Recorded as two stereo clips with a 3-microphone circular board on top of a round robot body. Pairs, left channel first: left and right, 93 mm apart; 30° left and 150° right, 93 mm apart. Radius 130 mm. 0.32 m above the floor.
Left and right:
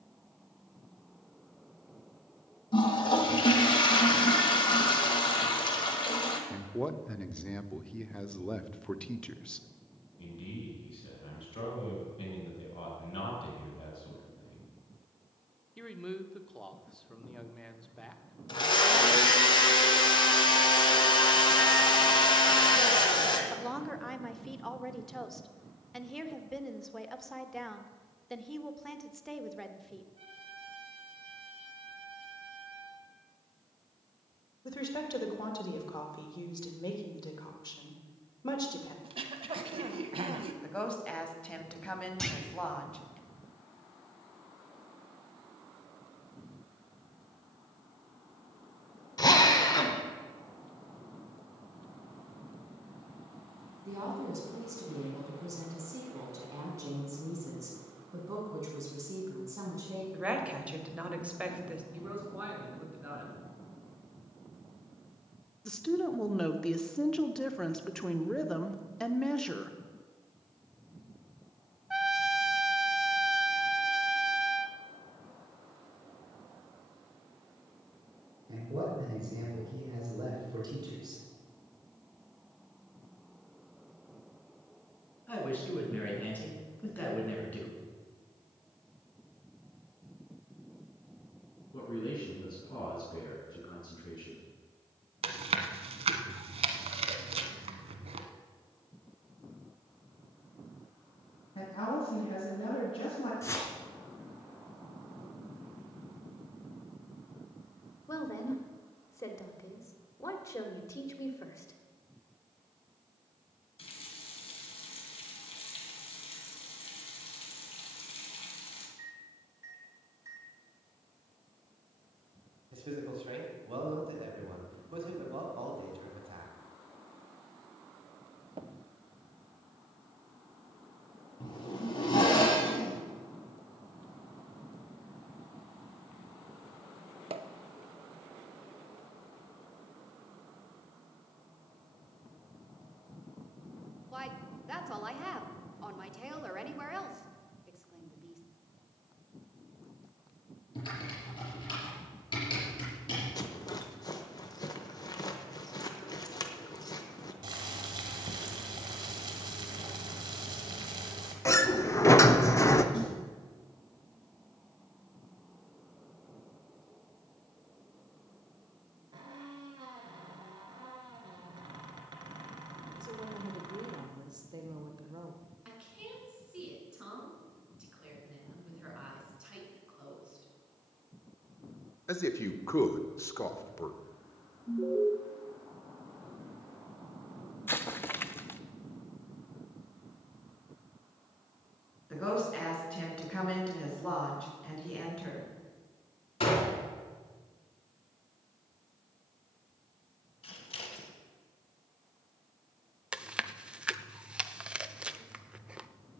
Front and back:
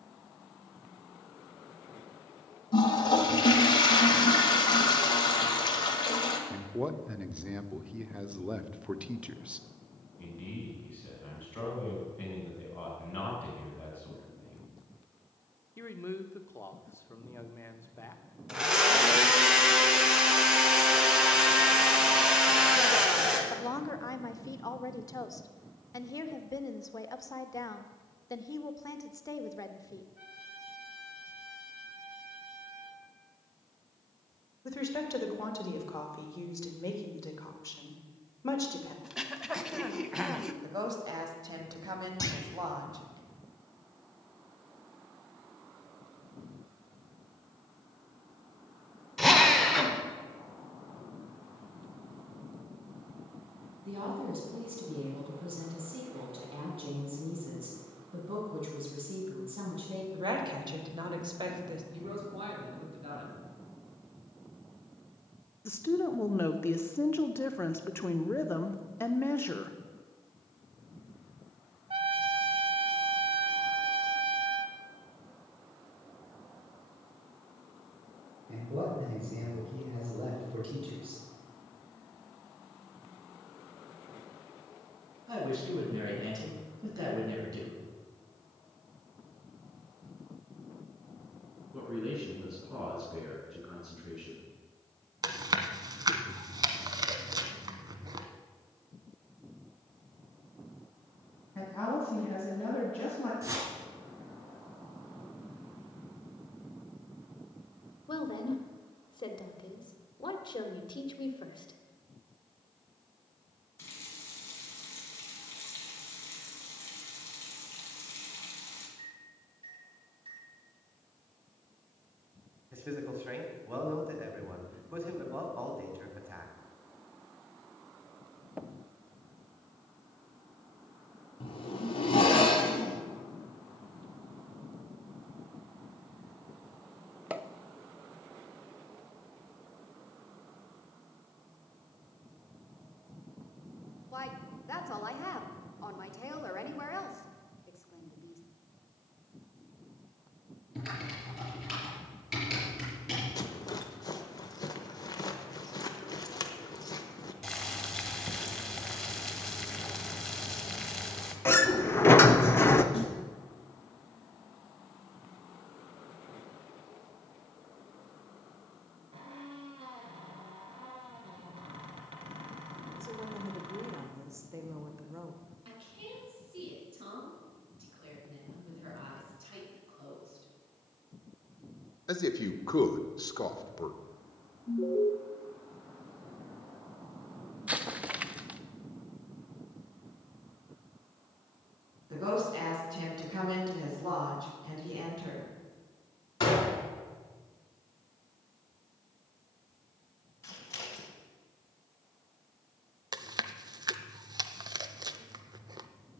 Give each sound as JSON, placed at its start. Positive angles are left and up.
{"t": 2.7, "sound": "a toilet flushing", "azimuth_deg": 65, "distance_m": 1.7}
{"t": 6.5, "sound": "a man speaking", "azimuth_deg": 155, "distance_m": 0.9}
{"t": 10.2, "sound": "a man speaking", "azimuth_deg": 100, "distance_m": 4.5}
{"t": 15.8, "sound": "a man speaking", "azimuth_deg": 15, "distance_m": 1.1}
{"t": 18.5, "sound": "a blender", "azimuth_deg": 125, "distance_m": 1.4}
{"t": 23.5, "sound": "a woman speaking", "azimuth_deg": 5, "distance_m": 1.1}
{"t": 30.2, "sound": "a trumpet", "azimuth_deg": -80, "distance_m": 3.0}
{"t": 34.6, "sound": "a woman speaking", "azimuth_deg": 70, "distance_m": 2.0}
{"t": 39.0, "sound": "throat clearing", "azimuth_deg": -65, "distance_m": 0.8}
{"t": 40.6, "sound": "a woman speaking", "azimuth_deg": 165, "distance_m": 2.0}
{"t": 42.2, "sound": "a clunk", "azimuth_deg": 10, "distance_m": 1.9}
{"t": 49.2, "sound": "a drill", "azimuth_deg": 120, "distance_m": 1.5}
{"t": 53.9, "sound": "a woman speaking", "azimuth_deg": -145, "distance_m": 5.0}
{"t": 60.1, "sound": "a woman speaking", "azimuth_deg": -165, "distance_m": 2.0}
{"t": 61.9, "sound": "a man speaking", "azimuth_deg": -160, "distance_m": 4.5}
{"t": 65.7, "sound": "a woman speaking", "azimuth_deg": 15, "distance_m": 1.0}
{"t": 71.9, "sound": "a trumpet", "azimuth_deg": -175, "distance_m": 0.5}
{"t": 78.5, "sound": "a man speaking", "azimuth_deg": -135, "distance_m": 5.0}
{"t": 85.3, "sound": "a man speaking", "azimuth_deg": 160, "distance_m": 4.5}
{"t": 91.7, "sound": "a man speaking", "azimuth_deg": 125, "distance_m": 6.5}
{"t": 95.2, "sound": "chewing", "azimuth_deg": -105, "distance_m": 0.9}
{"t": 101.5, "sound": "a woman speaking", "azimuth_deg": 105, "distance_m": 3.0}
{"t": 103.4, "sound": "a whoosh", "azimuth_deg": 150, "distance_m": 1.8}
{"t": 108.1, "sound": "a woman speaking", "azimuth_deg": 40, "distance_m": 1.8}
{"t": 113.8, "sound": "a running tap", "azimuth_deg": 90, "distance_m": 2.5}
{"t": 119.0, "sound": "a microwave", "azimuth_deg": -145, "distance_m": 3.0}
{"t": 122.7, "sound": "a man speaking", "azimuth_deg": -85, "distance_m": 2.5}
{"t": 128.6, "sound": "tapping", "azimuth_deg": -75, "distance_m": 0.7}
{"t": 131.4, "sound": "a zipper", "azimuth_deg": 50, "distance_m": 1.8}
{"t": 137.3, "sound": "a pop", "azimuth_deg": -75, "distance_m": 0.7}
{"t": 144.1, "sound": "a woman speaking", "azimuth_deg": -10, "distance_m": 1.5}
{"t": 150.8, "sound": "typing on a keyboard", "azimuth_deg": 125, "distance_m": 5.5}
{"t": 153.3, "sound": "a rattle", "azimuth_deg": 60, "distance_m": 1.2}
{"t": 157.4, "sound": "boiling", "azimuth_deg": -55, "distance_m": 1.8}
{"t": 161.4, "sound": "a sliding door", "azimuth_deg": 70, "distance_m": 0.9}
{"t": 162.9, "sound": "a snare drum", "azimuth_deg": 45, "distance_m": 1.5}
{"t": 169.1, "sound": "a squeak", "azimuth_deg": -130, "distance_m": 1.4}
{"t": 173.0, "sound": "a woman speaking", "azimuth_deg": -105, "distance_m": 1.4}
{"t": 175.7, "sound": "a woman speaking", "azimuth_deg": -170, "distance_m": 5.0}
{"t": 182.1, "sound": "a man speaking", "azimuth_deg": 45, "distance_m": 1.1}
{"t": 184.7, "sound": "an alarm", "azimuth_deg": 20, "distance_m": 1.7}
{"t": 187.7, "sound": "an explosion", "azimuth_deg": 145, "distance_m": 0.8}
{"t": 192.1, "sound": "a woman speaking", "azimuth_deg": 170, "distance_m": 5.5}
{"t": 196.4, "sound": "a gunshot", "azimuth_deg": 75, "distance_m": 3.5}
{"t": 200.4, "sound": "scissors", "azimuth_deg": 85, "distance_m": 1.9}
{"t": 203.1, "sound": "chewing", "azimuth_deg": -165, "distance_m": 0.7}